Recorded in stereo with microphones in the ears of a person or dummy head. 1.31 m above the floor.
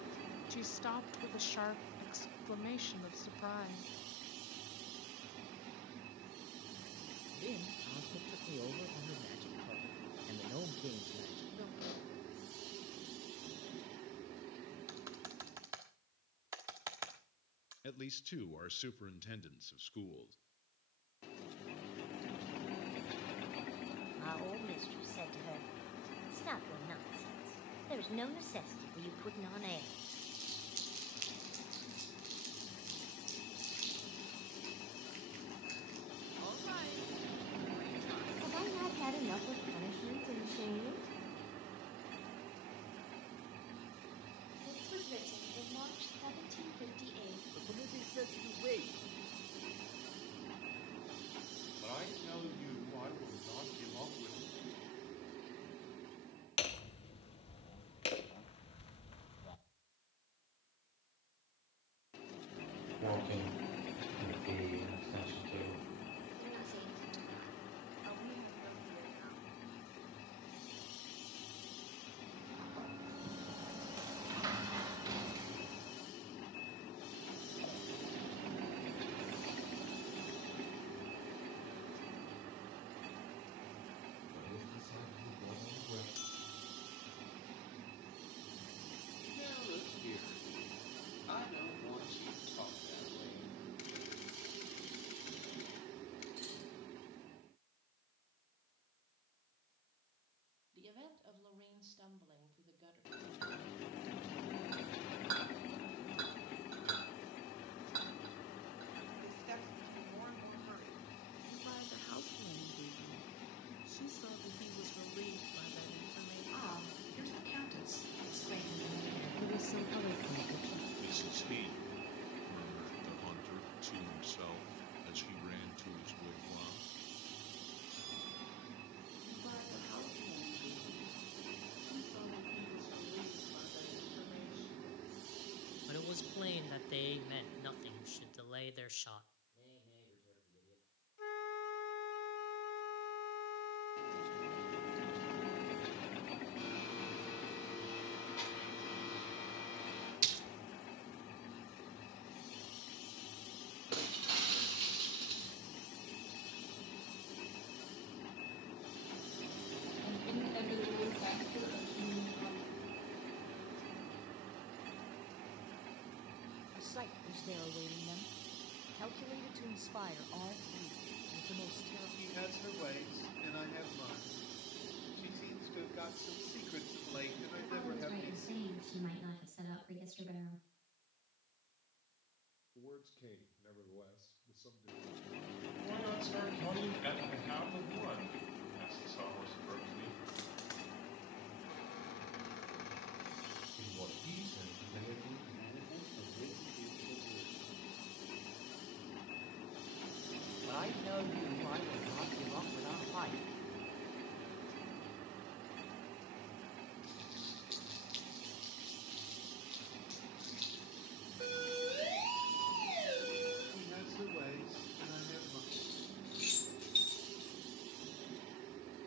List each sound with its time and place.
0.5 s a woman speaking: 65° left (ahead or behind), 0.5 m
7.3 s a man speaking: 40° right (ahead or behind), 0.6 m
11.8 s a pop: 60° left (ahead or behind), 2.5 m
14.9 s typing on a keyboard: 15° right (ahead or behind), 1.3 m
17.8 s a man speaking: 40° left (ahead or behind), 0.6 m
24.2 s a woman speaking: 10° left (ahead or behind), 1.1 m
30.1 s crumpling: 50° right (ahead or behind), 3 m
36.4 s a woman speaking: 70° right (ahead or behind), 1.0 m
38.4 s a woman speaking: 10° right (ahead or behind), 1.6 m
44.6 s a woman speaking: 35° right (ahead or behind), 4.5 m
47.5 s a man speaking: 55° right (ahead or behind), 0.5 m
51.8 s a man speaking: 10° left (ahead or behind), 3.5 m
56.6 s hammering: 30° left (ahead or behind), 0.5 m
62.6 s footsteps: 75° right (ahead or behind), 6.5 m; by 66.3 s 55° right (ahead or behind), 5.5 m
66.4 s a woman speaking: 55° right (ahead or behind), 5 m
68.0 s a woman speaking: 85° right, 2 m
72.3 s a sliding door: 20° right (ahead or behind), 0.9 m
77.6 s a pop: 50° left (ahead or behind), 3.5 m
84.3 s a man speaking: 55° right (ahead or behind), 5 m
86.2 s a buzzer: 70° left (ahead or behind), 1.1 m
89.3 s a woman speaking: 40° left (ahead or behind), 3.5 m
93.8 s a camera shutter: 35° left (ahead or behind), 1.4 m
96.4 s keys jangling: 65° right (ahead or behind), 7.5 m
100.7 s a woman speaking: 25° right (ahead or behind), 2.5 m
103.1 s a clink: 85° right, 5 m
109.2 s a woman speaking: 50° right (ahead or behind), 2.5 m
111.4 s a woman speaking: 70° left (ahead or behind), 0.8 m
116.5 s a woman speaking: 20° left (ahead or behind), 4 m
119.4 s a woman speaking: 60° left (ahead or behind), 0.8 m
121.0 s a man speaking: 70° right (ahead or behind), 0.8 m
127.9 s a bell: 65° right (ahead or behind), 2.0 m
129.2 s a woman speaking: 65° right (ahead or behind), 3 m
135.9 s a man speaking: 70° left (ahead or behind), 0.8 m
139.5 s a man speaking: 35° left (ahead or behind), 4 m
141.2 s a flute: 65° left (ahead or behind), 0.6 m
146.6 s a blender: 20° left (ahead or behind), 10 m
150.2 s a splash: 45° right (ahead or behind), 1.3 m
153.9 s breaking glass: 25° right (ahead or behind), 1.3 m
160.0 s a woman speaking: 25° left (ahead or behind), 7 m
166.7 s a woman speaking: 25° right (ahead or behind), 0.8 m
172.2 s a man speaking: 15° left (ahead or behind), 1.9 m
177.5 s a woman speaking: 55° right (ahead or behind), 8 m
182.8 s a man speaking: 25° left (ahead or behind), 1.7 m
185.8 s a man speaking: 5° left (ahead or behind), 7.5 m
190.3 s a dropped coin: 15° left (ahead or behind), 0.9 m
191.7 s a squeak: 50° left (ahead or behind), 1.4 m
193.8 s a man speaking: 35° right (ahead or behind), 6.5 m
195.4 s a man speaking: 45° left (ahead or behind), 3 m
200.7 s a man speaking: 10° right (ahead or behind), 2.0 m
207.0 s crumpling: 5° right (ahead or behind), 6.5 m
211.4 s a siren: 30° right (ahead or behind), 5 m; by 213.6 s 55° right (ahead or behind), 6.5 m
213.7 s a man speaking: 25° right (ahead or behind), 3 m
215.7 s keys jangling: 10° left (ahead or behind), 9 m